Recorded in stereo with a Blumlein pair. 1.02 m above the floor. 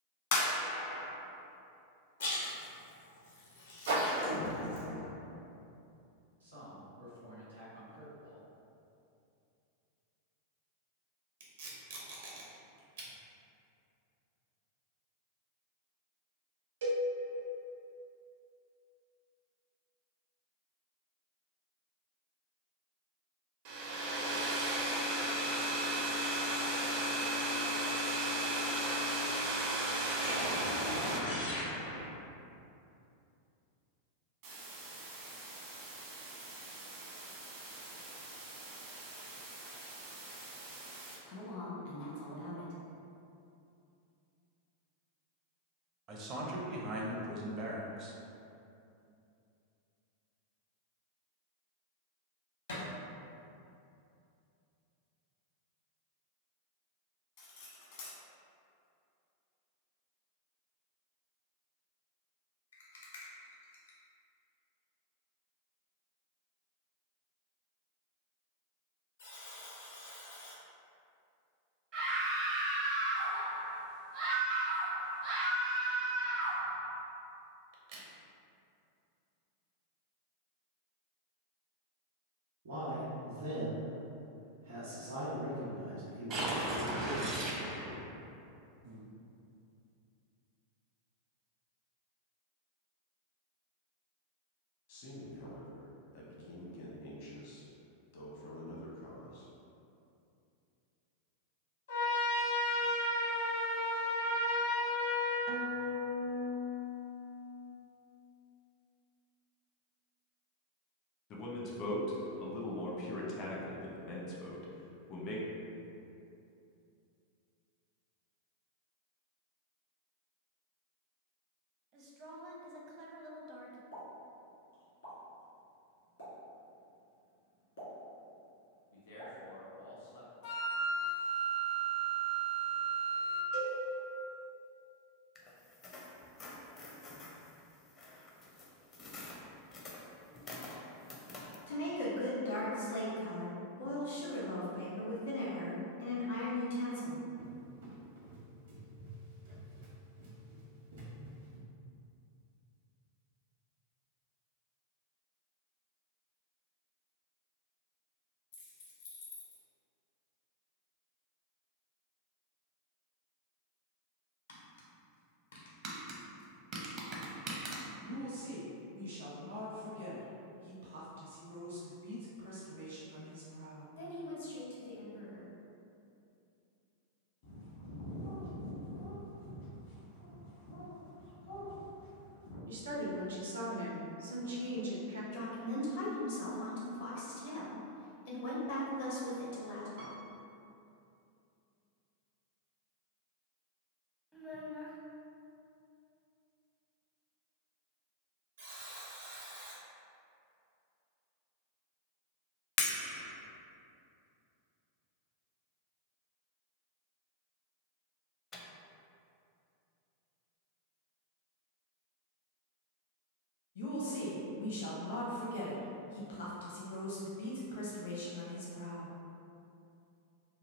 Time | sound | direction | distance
0.3 | a clap | 55° left | 0.9 m
2.2 | a splash | 65° left | 0.6 m
3.9 | a whoosh | 65° right | 0.9 m
6.4 | a man speaking | 70° right | 1.2 m
11.4 | tape being pulled | 60° right | 0.7 m
16.8 | a cowbell | 65° right | 0.9 m
23.6 | a hair dryer | 50° right | 0.5 m
30.2 | a whoosh | 70° left | 1.2 m
34.4 | a hiss | 50° right | 0.8 m
41.3 | a woman speaking | 45° left | 0.8 m
46.1 | a man speaking | 30° right | 0.5 m
52.7 | a thud | 65° left | 1.0 m
57.4 | cutlery clinking | 50° left | 0.8 m
62.7 | a rattle | 65° left | 0.6 m
69.2 | a buzzer | 65° left | 1.2 m
71.9 | a scream | 50° right | 0.7 m
77.7 | a crack | 45° right | 0.6 m
82.7 | a man speaking | 60° right | 1.0 m
86.3 | a whoosh | 35° right | 0.6 m
88.8 | breathing | 50° right | 0.7 m
94.9 | a man speaking | 50° left | 0.8 m
101.9 | a trumpet | 65° left | 1.1 m
105.5 | a guitar | 35° right | 0.6 m
111.3 | a man speaking | 35° left | 0.7 m
121.9 | a woman speaking | 40° right | 0.6 m
123.9 | a pop | 65° left | 1.3 m
128.9 | a man speaking | 60° left | 1.0 m
130.4 | a flute | 45° left | 0.5 m
133.5 | a cowbell | 65° right | 1.2 m
135.3 | a squeak | 25° left | 0.5 m
141.7 | a woman speaking | 65° left | 1.2 m
147.4 | a cupboard door | 60° right | 0.8 m
158.5 | keys jangling | 50° left | 0.8 m
164.5 | tapping | 65° left | 0.6 m
165.8 | tapping | 35° right | 0.6 m
168.0 | a woman speaking | 70° right | 1.3 m
174.0 | a woman speaking | 60° left | 0.9 m
177.4 | a bird | 55° left | 0.9 m
182.7 | a woman speaking | 65° right | 0.6 m
185.3 | a woman speaking | 60° left | 0.7 m
190.0 | a piano | 55° right | 0.9 m
194.3 | a child speaking | 5° left | 0.5 m
198.6 | a buzzer | 65° right | 1.3 m
202.8 | breaking glass | 45° left | 0.6 m
208.5 | a microwave | 20° left | 0.5 m
213.8 | a woman speaking | 60° left | 0.8 m